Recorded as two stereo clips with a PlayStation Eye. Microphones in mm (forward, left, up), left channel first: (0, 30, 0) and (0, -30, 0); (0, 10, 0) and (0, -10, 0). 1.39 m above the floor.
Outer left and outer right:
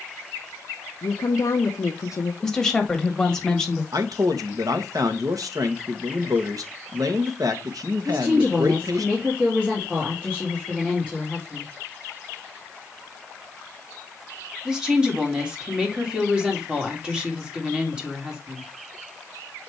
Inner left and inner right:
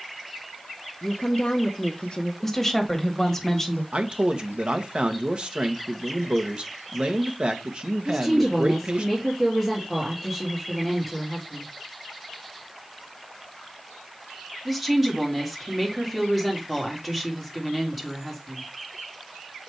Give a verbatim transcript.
You come down with me, continued Mister Shepherd had once mentioned that I told you that I found your strength with women voters lay in the fact that you had with great patience. Make her feel resentful after she has given in to her husband. This changeableness can make her feel resentful after she has given in to her husband.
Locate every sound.
1.0 s a woman speaking: 65° left (ahead or behind), 0.9 m
2.4 s a woman speaking: 10° left (ahead or behind), 1.9 m
3.9 s a man speaking: 80° right, 1.1 m
8.1 s a woman speaking: 20° right (ahead or behind), 2 m
14.7 s a woman speaking: 15° right (ahead or behind), 2.5 m